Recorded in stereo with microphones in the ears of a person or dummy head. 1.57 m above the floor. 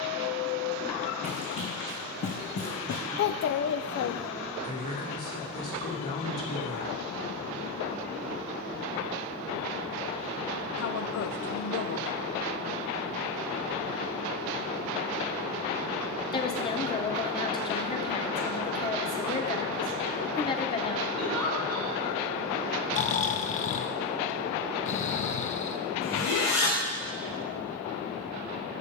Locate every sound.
1.2 s running footsteps: 65° left (ahead or behind), 4 m; by 3.0 s 50° left (ahead or behind), 3 m
3.2 s a child speaking: 50° left (ahead or behind), 0.5 m
4.6 s a woman speaking: 30° left (ahead or behind), 2.5 m
10.8 s a woman speaking: 70° left (ahead or behind), 1.3 m
16.3 s a woman speaking: 30° left (ahead or behind), 1.3 m
21.2 s a giggle: centre (ahead or behind), 4 m
22.9 s snoring: 40° left (ahead or behind), 0.6 m
26.0 s a zipper: 60° left (ahead or behind), 3 m